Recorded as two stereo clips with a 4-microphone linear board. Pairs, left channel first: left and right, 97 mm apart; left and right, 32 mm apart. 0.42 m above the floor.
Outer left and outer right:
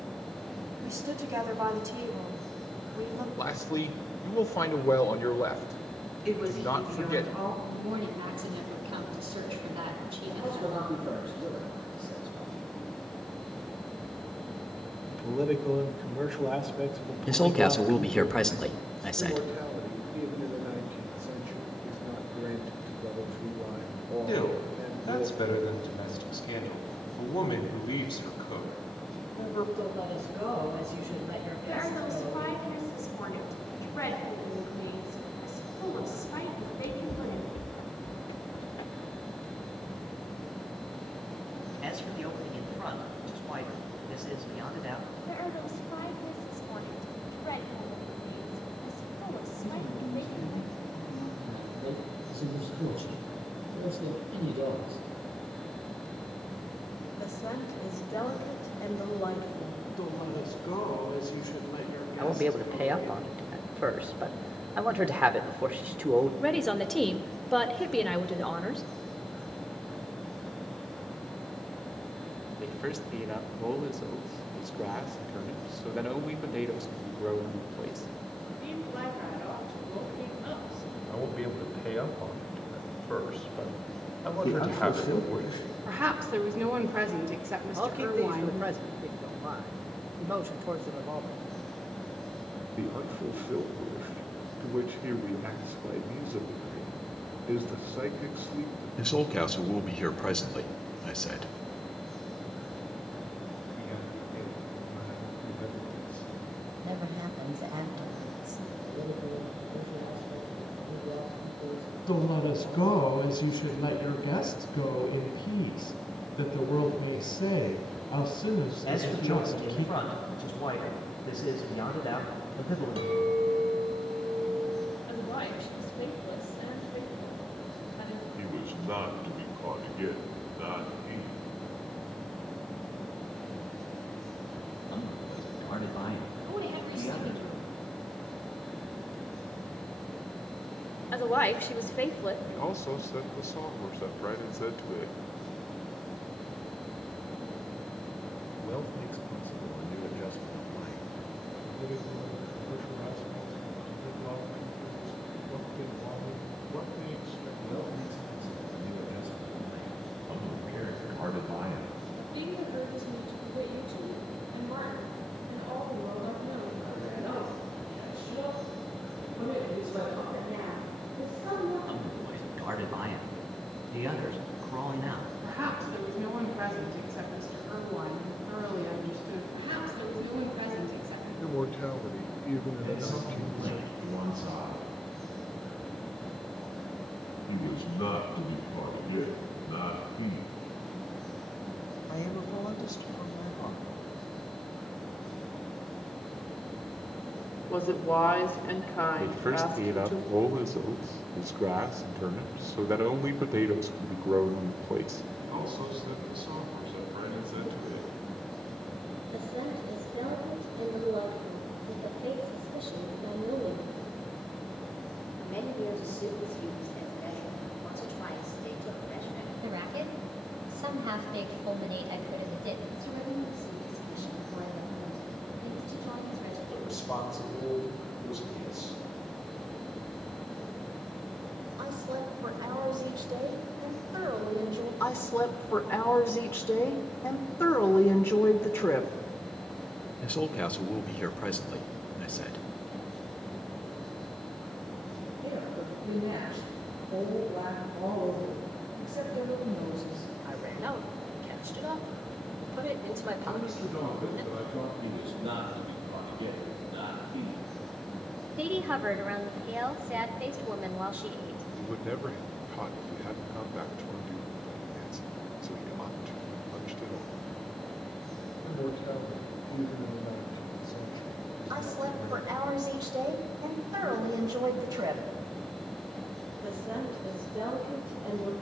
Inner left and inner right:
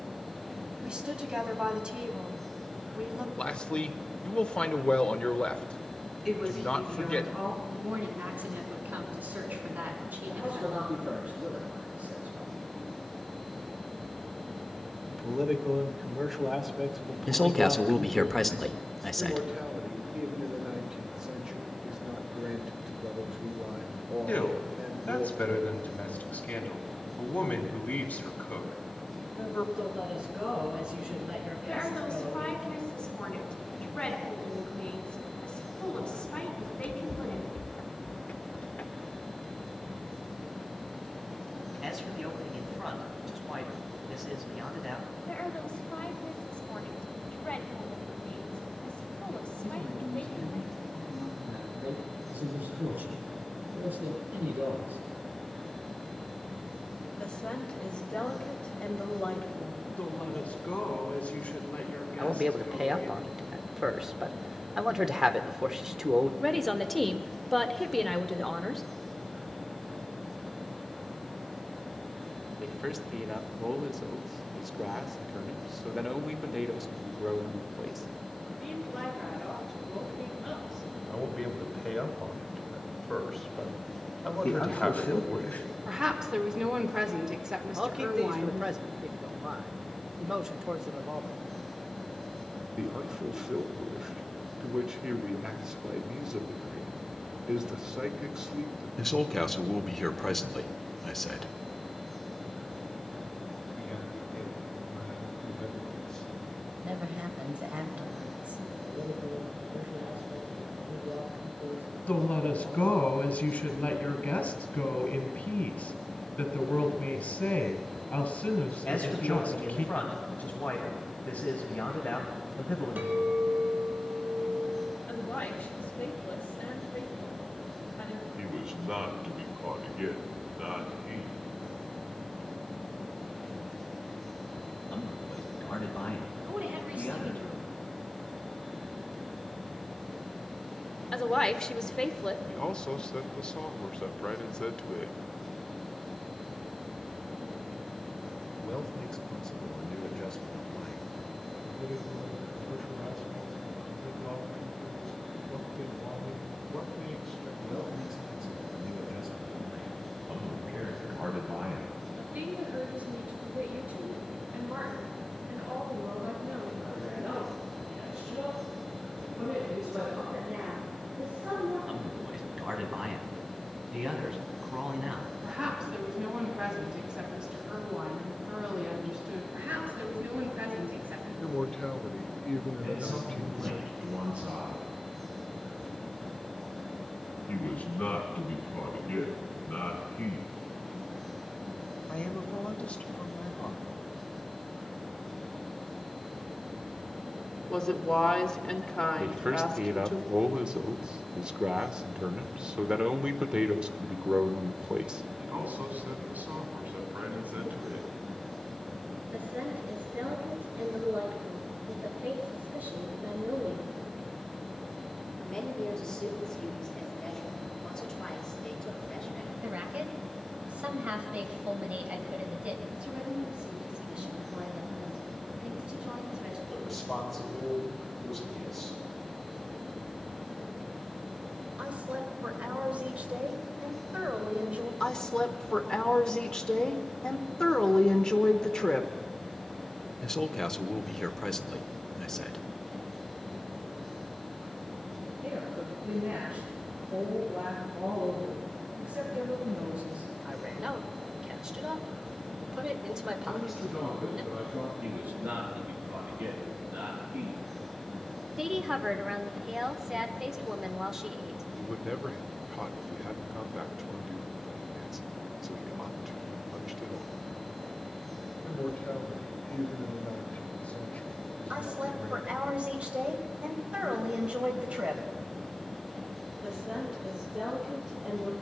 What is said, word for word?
We stood together by the table. We looked. Lastly, you will find a well on your left. It was Do not forget. All morning accident would come to search for that. Political and commercial aspects of the Miss Oldcastle will be here presently, I said. Ew, that's better than domestic scandal. A woman who eats her cook. Never will let us go, as you should let your guests go. There are those fried eggs this morning. Dreadful old maids. Full of spite and bacon pudding. As for the opening in front, which is wider, this is, beyond a doubt. There are those fried eggs this morning. Dreadful old maids. Full of spite and bacon pudding. The scent is delicate and delightful. Don't let us go, as you should let your guests. I won't be able to pay up on it at first, but I want her to have it before she's too old. Reddy's on the team, but Hippie and I will do the honors. They first clean up all its oats, its grass and turnips, so that only potatoes can grow in the place. Seems like I ought to locate us. I won't be able to pay up on it at first, but I want her to have it before she. Perhaps there was no one present except Mister I'll keep Irwine. These for the present, if you don't mind. Emotion towards the revolver. The unfulfilled wish, to which he reacts by means of the dream, is the psychic sleep. Miss Oldcastle will be here presently, I said. Never happens afterwards. Don't let us go, as you should let your guests go in peace, that the world may say, Alcinous as for the opening in front, which is wider, this is, beyond a doubt, a biblical. And wife, she's faithless and faithful. He was not to be caught again, not he. One was guarded by who would have the other? As a wife, she was faithless. He also set the sawhorse upright and said to it, wealth makes possible a new adjustment of life. Political and commercial aspects of the public law peoples, what they wanted, what they expect. Wealth makes possible a new adjustment of life. Unknown character guarded by him. Ophelia urges me to forget you two, and Martin, and all the world I've known. Very nice. Yes, sure. Come here, please, let up and down. Some of the boys guarded by him. The others crawling out. Perhaps there was no one present except Mister Irwine, who thoroughly understood. Perhaps there was no one present except immortality, even in the nineteenth century. One side. He was not to be caught again, not he. I am a fondest from my heart. Was it wise and kind? They first gave up all his oats, his grass and turnips, so that only potatoes could be grown in the place. He also set the sawhorse upright and said to it, the scent is delicate and delightful, with a faint suspicion of magnolia. For many years a suit was used as measurement. Once or twice they took measurement. The racket? Some half-baked fulminate I could have did to remove the suit suspicion before I left home. I used to join his regiment. The responsibility was his. I slept for hours each day and thoroughly enjoyed I slept for hours each day and thoroughly enjoyed the trip. Miss Oldcastle will be here presently, I said. They are perfectly matched. Coal black all over, except their little noses. I ran out, catched it up, and put it into my pocket. Mister Donovan, but I thought he was not to be caught yet, not he. Sadie hovered around the pale, sad-faced woman while she ate. He would never have been caught if he hadn't gone back to undo Buddy Nancy, so he oughtn't to be punished at all. Immortality, even in the nineteenth century. I slept for hours each day and thoroughly enjoyed the trip. The scent is delicate and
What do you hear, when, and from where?
0.8 s a woman speaking: 35° right (ahead or behind), 2.5 m
3.4 s a man speaking: 35° left (ahead or behind), 0.9 m
6.2 s a woman speaking: 5° right (ahead or behind), 5.5 m
7.6 s a woman speaking: 75° right (ahead or behind), 3.5 m
10.3 s a man speaking: 45° right (ahead or behind), 8.5 m
15.1 s a man speaking: 5° right (ahead or behind), 1.0 m
17.3 s a man speaking: 5° left (ahead or behind), 0.9 m
19.2 s a man speaking: 30° right (ahead or behind), 1.4 m
24.3 s a man speaking: 65° left (ahead or behind), 2.5 m
29.8 s a woman speaking: 30° right (ahead or behind), 6 m
31.7 s a woman speaking: 35° left (ahead or behind), 5 m
36.6 s running footsteps: 60° left (ahead or behind), 0.9 m; by 42.8 s 30° left (ahead or behind), 3 m
41.8 s a man speaking: 10° right (ahead or behind), 3.5 m
45.3 s a woman speaking: 40° left (ahead or behind), 2 m
49.6 s a man speaking: 50° left (ahead or behind), 3 m
51.4 s a man speaking: 75° right (ahead or behind), 7 m
57.2 s a woman speaking: 35° left (ahead or behind), 2.5 m
60.0 s a woman speaking: 50° left (ahead or behind), 3 m
62.2 s a man speaking: 15° right (ahead or behind), 0.9 m
66.4 s a woman speaking: 5° left (ahead or behind), 1.0 m
72.6 s a man speaking: 5° right (ahead or behind), 1.0 m
78.6 s a woman speaking: 10° right (ahead or behind), 5 m
81.1 s a man speaking: 5° left (ahead or behind), 1.4 m
84.4 s a man speaking: 65° left (ahead or behind), 2 m
85.8 s a woman speaking: 25° right (ahead or behind), 1.3 m
87.8 s a man speaking: 20° right (ahead or behind), 0.9 m
92.8 s a man speaking: 20° right (ahead or behind), 1.4 m
99.0 s a man speaking: 10° left (ahead or behind), 1.0 m
103.8 s a man speaking: 15° left (ahead or behind), 4 m
106.8 s a woman speaking: 45° right (ahead or behind), 1.8 m
108.7 s a man speaking: 75° right (ahead or behind), 7 m
112.1 s a woman speaking: 55° left (ahead or behind), 2.5 m
118.8 s a man speaking: 50° left (ahead or behind), 2.5 m
123.0 s a clink: 85° right, 3 m
125.1 s a woman speaking: 60° left (ahead or behind), 2 m
128.4 s a man speaking: 25° right (ahead or behind), 1.5 m
134.9 s a man speaking: 50° left (ahead or behind), 3 m
136.4 s a woman speaking: 55° right (ahead or behind), 3.5 m
141.1 s a woman speaking: 25° left (ahead or behind), 0.9 m
142.5 s a man speaking: 30° left (ahead or behind), 0.8 m
148.6 s a man speaking: 20° left (ahead or behind), 1.5 m
151.5 s a man speaking: centre (ahead or behind), 4.5 m
157.6 s a man speaking: 20° right (ahead or behind), 7 m
160.3 s a man speaking: 30° right (ahead or behind), 2 m
162.2 s a woman speaking: 65° right (ahead or behind), 7.5 m
166.8 s a man speaking: 25° right (ahead or behind), 6.5 m
170.3 s a woman speaking: 35° right (ahead or behind), 7.5 m
171.9 s a man speaking: 25° right (ahead or behind), 3.5 m
175.4 s a woman speaking: 30° right (ahead or behind), 3.5 m
179.5 s a woman speaking: 80° right, 7 m
181.4 s a man speaking: 15° left (ahead or behind), 1.0 m
182.8 s a man speaking: 45° right (ahead or behind), 3.5 m
187.5 s a man speaking: 50° left (ahead or behind), 2.5 m
192.1 s a woman speaking: 45° left (ahead or behind), 1.9 m
197.7 s a woman speaking: 20° left (ahead or behind), 1.5 m
199.2 s a man speaking: 30° right (ahead or behind), 0.9 m
205.4 s a man speaking: 75° right (ahead or behind), 4 m
209.3 s a woman speaking: 75° right (ahead or behind), 6 m
215.4 s a woman speaking: 15° left (ahead or behind), 7 m
219.6 s a woman speaking: 55° right (ahead or behind), 2.5 m
222.9 s a woman speaking: 35° right (ahead or behind), 6 m
226.7 s a man speaking: 5° right (ahead or behind), 9 m
231.8 s a woman speaking: 50° right (ahead or behind), 2.5 m
235.0 s a woman speaking: 25° left (ahead or behind), 1.0 m
240.2 s a man speaking: 15° left (ahead or behind), 0.9 m
245.4 s a woman speaking: 50° right (ahead or behind), 8.5 m
250.4 s a man speaking: 25° right (ahead or behind), 1.5 m
253.4 s a man speaking: 5° right (ahead or behind), 3.5 m
255.0 s a man speaking: 70° right (ahead or behind), 5.5 m
258.6 s a woman speaking: 15° right (ahead or behind), 1.1 m
261.7 s a man speaking: 10° right (ahead or behind), 0.9 m
268.6 s a man speaking: 55° left (ahead or behind), 2.5 m
271.7 s a woman speaking: 45° right (ahead or behind), 2.5 m
276.6 s a woman speaking: 20° right (ahead or behind), 9 m